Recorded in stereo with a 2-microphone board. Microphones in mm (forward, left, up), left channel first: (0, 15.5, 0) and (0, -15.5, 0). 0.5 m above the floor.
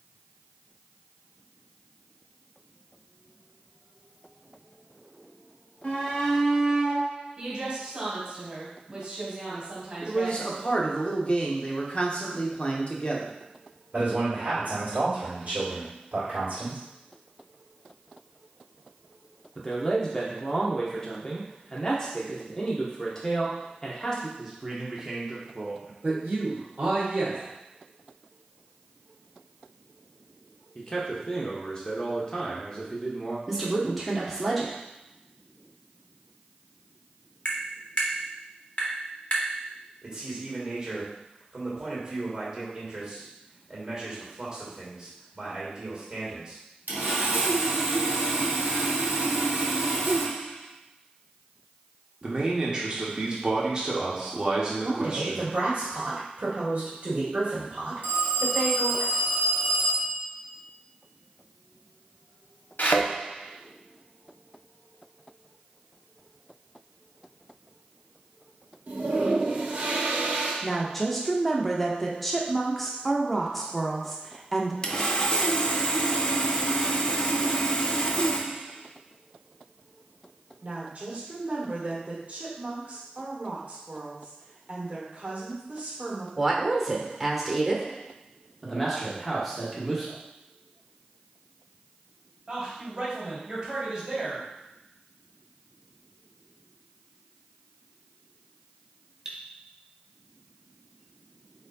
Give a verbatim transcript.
He addressed sonnets to her, which Josiana sometimes read. It was a part of the little game they were constantly playing together. That is one of the habits I must alter in the children, thought Constance. With their legs bent the wrong way for jumping, and that stick isn't any good for a tail, and it has to... His breathing became difficult. But you, ah yes. He kept the thing over his head all the time, as if he didn't want... Mister Wooten turned up his ledger. It sees even nature from the point of view of ideal interests and measures the flux of things by ideal standards. The main interest of these bodies to us lies in the okay, question. The brass pot proposed to the earthen pot, but they go... Now just remember that the chipmunks are rock squirrels, and... Now just remember that the chipmunks are rock squirrels, and their cousins the sperm... What was it? Asked Edith. The master of the house said to Musa. Ah, you rifleman, your target is there.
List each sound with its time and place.
5.8 s a shout: 45° left (ahead or behind), 1.6 m; by 7.1 s 35° right (ahead or behind), 1.3 m
7.4 s a woman speaking: 30° right (ahead or behind), 2.5 m
10.0 s a man speaking: 40° left (ahead or behind), 0.8 m
13.9 s a man speaking: 50° right (ahead or behind), 2 m
19.6 s a man speaking: 20° left (ahead or behind), 0.7 m
24.4 s a man speaking: 15° right (ahead or behind), 0.8 m
26.0 s a man speaking: 45° right (ahead or behind), 1.4 m
30.8 s a man speaking: 30° left (ahead or behind), 0.9 m
33.5 s a woman speaking: 5° right (ahead or behind), 0.7 m
37.5 s tapping: 40° left (ahead or behind), 1.2 m
40.0 s a man speaking: 25° right (ahead or behind), 2 m
46.9 s sawing: 75° right (ahead or behind), 2 m
52.2 s a man speaking: 30° right (ahead or behind), 1.2 m
54.8 s a woman speaking: 50° right (ahead or behind), 1.9 m
58.0 s a phone ringing: 70° right (ahead or behind), 1.6 m
62.8 s a thud: 75° left (ahead or behind), 1.2 m
68.9 s a toilet flushing: 60° right (ahead or behind), 1.5 m
70.6 s a woman speaking: 5° left (ahead or behind), 0.7 m
74.8 s sawing: 30° left (ahead or behind), 0.6 m
80.6 s a woman speaking: 50° right (ahead or behind), 1.5 m
86.4 s a woman speaking: 10° right (ahead or behind), 1.1 m
88.6 s a man speaking: centre (ahead or behind), 1.2 m
92.5 s a man speaking: 30° right (ahead or behind), 2.5 m
99.2 s cutlery clinking: 20° right (ahead or behind), 0.7 m